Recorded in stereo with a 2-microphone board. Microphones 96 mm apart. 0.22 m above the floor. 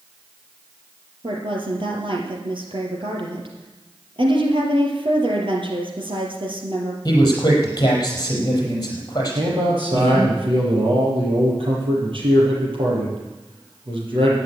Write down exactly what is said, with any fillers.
For it was in that light that Miss Grey regarded it. And did you have any further adventures besides this memorable... He was quick to catch the significance of the question. Came outside and feel that all the old comfort and cheer had departed. Was dreadful.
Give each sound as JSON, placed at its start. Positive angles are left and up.
{"t": 1.2, "sound": "a woman speaking", "side_deg": -60, "distance_m": 4.5}
{"t": 7.0, "sound": "a man speaking", "side_deg": 40, "distance_m": 5.5}
{"t": 9.3, "sound": "a man speaking", "side_deg": -60, "distance_m": 7.0}